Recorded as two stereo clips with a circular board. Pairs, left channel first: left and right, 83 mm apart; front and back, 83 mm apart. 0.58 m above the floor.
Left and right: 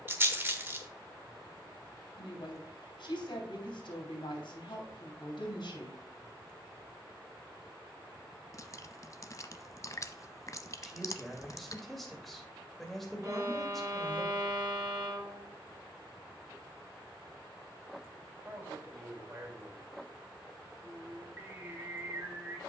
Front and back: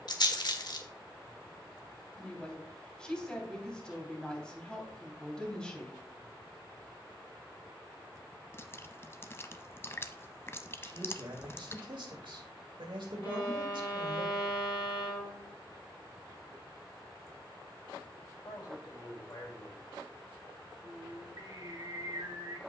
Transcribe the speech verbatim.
She said we could still be nice and help people, didn't she? He's gathering statistics. And as the government expanded...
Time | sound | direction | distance
0.1 | a rattle | 30° right | 1.0 m
2.2 | a woman speaking | 80° left | 3.5 m
8.5 | dripping | 55° left | 0.6 m
10.8 | a man speaking | 175° left | 2 m
13.2 | a violin | 40° right | 4 m
18.4 | a man speaking | 30° right | 2.5 m
20.8 | singing | 150° right | 1.8 m